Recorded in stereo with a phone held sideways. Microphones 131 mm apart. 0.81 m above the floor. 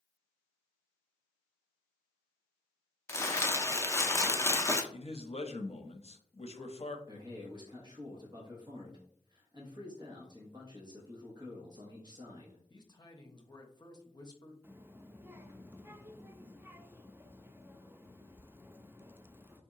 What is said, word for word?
In his leisure moments, which were far... Her hair was cut short above her forehead and frizzed out in bunches of little curls on each side. These tidings were at first whispered...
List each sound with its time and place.
3.1 s crumpling: 20° left (ahead or behind), 0.6 m
4.9 s a man speaking: 50° left (ahead or behind), 0.7 m
7.1 s a man speaking: 35° right (ahead or behind), 0.9 m
12.7 s a man speaking: 35° left (ahead or behind), 0.7 m
14.6 s a child speaking: 15° right (ahead or behind), 0.5 m